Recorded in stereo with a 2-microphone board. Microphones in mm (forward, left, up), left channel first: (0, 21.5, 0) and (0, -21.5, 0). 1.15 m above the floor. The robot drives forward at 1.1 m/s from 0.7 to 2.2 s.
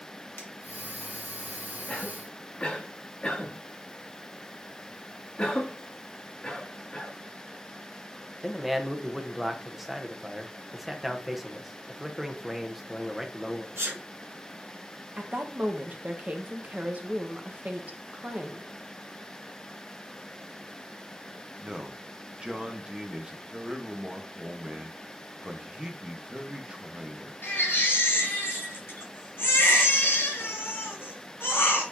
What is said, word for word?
Then the man moved the wooden block to the side of the fire and sat down facing us, the flickering flames going right below him. At that moment there came from Kara's room a faint crying. No, John Dean is a very remarkable man, but he'd be very trying.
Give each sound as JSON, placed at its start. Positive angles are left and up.
{"t": 0.4, "sound": "a finger snap", "side_deg": 65, "distance_m": 2.0}
{"t": 1.9, "sound": "a cough", "side_deg": 30, "distance_m": 2.0}
{"t": 8.4, "sound": "a man speaking", "side_deg": -5, "distance_m": 0.9}
{"t": 13.8, "sound": "a sneeze", "side_deg": -85, "distance_m": 2.0}
{"t": 15.2, "sound": "a woman speaking", "side_deg": -40, "distance_m": 1.2}
{"t": 21.6, "sound": "a man speaking", "side_deg": -20, "distance_m": 1.1}
{"t": 27.4, "sound": "a baby crying", "side_deg": 65, "distance_m": 4.0}